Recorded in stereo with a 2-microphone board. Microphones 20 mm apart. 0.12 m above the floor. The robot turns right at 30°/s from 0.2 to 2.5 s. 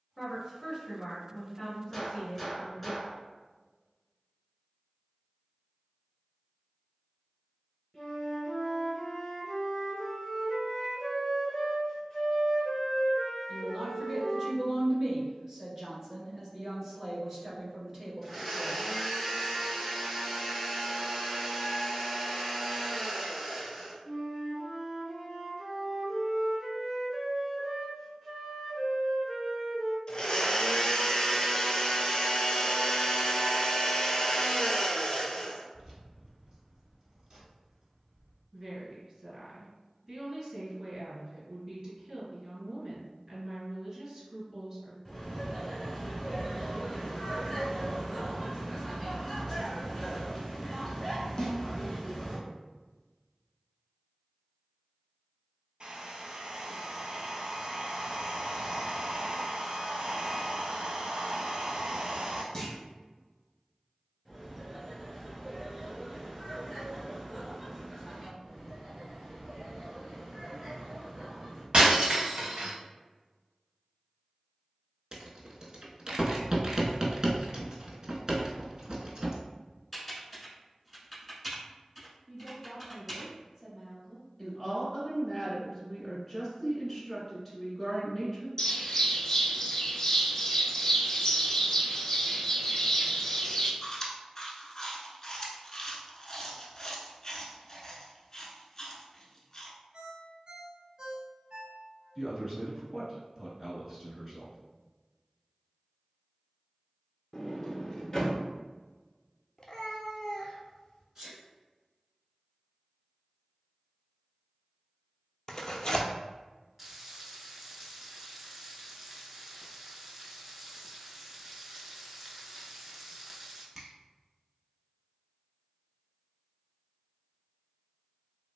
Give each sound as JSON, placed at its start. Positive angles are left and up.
{"t": 0.2, "sound": "a woman speaking", "side_deg": 10, "distance_m": 1.1}
{"t": 1.9, "sound": "a gunshot", "side_deg": 15, "distance_m": 1.3}
{"t": 7.9, "sound": "a flute", "side_deg": 30, "distance_m": 1.0}
{"t": 13.5, "sound": "a woman speaking", "side_deg": -25, "distance_m": 1.7}
{"t": 18.2, "sound": "a blender", "side_deg": -5, "distance_m": 1.6}
{"t": 24.1, "sound": "a flute", "side_deg": -5, "distance_m": 1.2}
{"t": 30.1, "sound": "a blender", "side_deg": 35, "distance_m": 0.7}
{"t": 35.7, "sound": "keys jangling", "side_deg": -20, "distance_m": 1.4}
{"t": 38.5, "sound": "a woman speaking", "side_deg": -25, "distance_m": 1.9}
{"t": 45.0, "sound": "laughter", "side_deg": 20, "distance_m": 1.1}
{"t": 51.4, "sound": "a snare drum", "side_deg": 35, "distance_m": 1.0}
{"t": 55.8, "sound": "a hair dryer", "side_deg": -50, "distance_m": 0.7}
{"t": 62.5, "sound": "a clunk", "side_deg": 20, "distance_m": 1.4}
{"t": 64.2, "sound": "laughter", "side_deg": -5, "distance_m": 1.5}
{"t": 68.4, "sound": "laughter", "side_deg": -15, "distance_m": 1.5}
{"t": 71.7, "sound": "breaking glass", "side_deg": -45, "distance_m": 1.4}
{"t": 75.1, "sound": "a rattle", "side_deg": -30, "distance_m": 0.6}
{"t": 79.9, "sound": "typing on a keyboard", "side_deg": 0, "distance_m": 1.4}
{"t": 82.3, "sound": "a woman speaking", "side_deg": -20, "distance_m": 1.4}
{"t": 84.4, "sound": "a woman speaking", "side_deg": 5, "distance_m": 1.3}
{"t": 88.6, "sound": "a bird", "side_deg": 25, "distance_m": 0.7}
{"t": 93.8, "sound": "chewing", "side_deg": 25, "distance_m": 0.6}
{"t": 99.9, "sound": "a ringtone", "side_deg": -55, "distance_m": 0.7}
{"t": 102.2, "sound": "a man speaking", "side_deg": -15, "distance_m": 1.1}
{"t": 107.3, "sound": "a sliding door", "side_deg": 25, "distance_m": 0.8}
{"t": 109.6, "sound": "a cat meowing", "side_deg": 35, "distance_m": 0.6}
{"t": 111.2, "sound": "a sneeze", "side_deg": -20, "distance_m": 1.1}
{"t": 115.5, "sound": "tearing paper", "side_deg": 40, "distance_m": 0.5}
{"t": 116.8, "sound": "frying", "side_deg": -10, "distance_m": 0.7}
{"t": 123.8, "sound": "a finger snap", "side_deg": -20, "distance_m": 0.9}